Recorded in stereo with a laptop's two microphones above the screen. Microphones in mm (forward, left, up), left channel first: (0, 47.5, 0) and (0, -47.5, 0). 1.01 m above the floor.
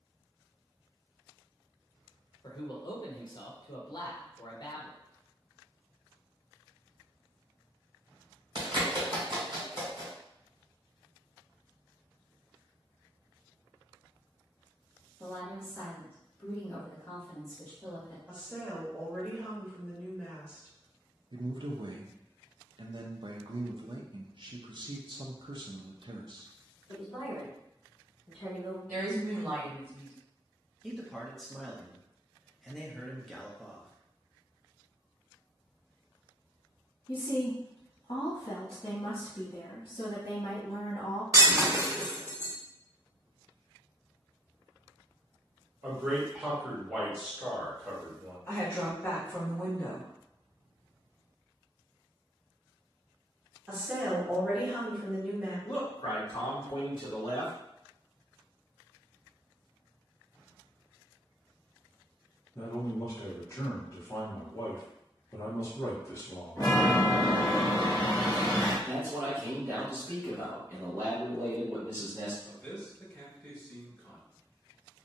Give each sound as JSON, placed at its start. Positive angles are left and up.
{"t": 2.4, "sound": "a man speaking", "side_deg": 50, "distance_m": 0.8}
{"t": 8.6, "sound": "a bird", "side_deg": -60, "distance_m": 1.2}
{"t": 15.2, "sound": "a woman speaking", "side_deg": 20, "distance_m": 0.8}
{"t": 18.3, "sound": "a woman speaking", "side_deg": -5, "distance_m": 1.1}
{"t": 21.3, "sound": "a man speaking", "side_deg": -55, "distance_m": 0.5}
{"t": 26.9, "sound": "a woman speaking", "side_deg": 55, "distance_m": 1.3}
{"t": 28.9, "sound": "a woman speaking", "side_deg": -20, "distance_m": 0.9}
{"t": 30.8, "sound": "a man speaking", "side_deg": 0, "distance_m": 0.8}
{"t": 37.1, "sound": "a woman speaking", "side_deg": 65, "distance_m": 1.5}
{"t": 41.3, "sound": "breaking glass", "side_deg": -30, "distance_m": 0.7}
{"t": 45.8, "sound": "a man speaking", "side_deg": -10, "distance_m": 0.9}
{"t": 48.5, "sound": "a woman speaking", "side_deg": 20, "distance_m": 0.8}
{"t": 53.7, "sound": "a woman speaking", "side_deg": -10, "distance_m": 0.8}
{"t": 55.6, "sound": "a man speaking", "side_deg": 80, "distance_m": 0.8}
{"t": 62.5, "sound": "a man speaking", "side_deg": 30, "distance_m": 0.9}
{"t": 66.6, "sound": "a chime", "side_deg": 30, "distance_m": 1.2}
{"t": 68.8, "sound": "a man speaking", "side_deg": -25, "distance_m": 1.2}
{"t": 72.4, "sound": "a man speaking", "side_deg": 5, "distance_m": 1.4}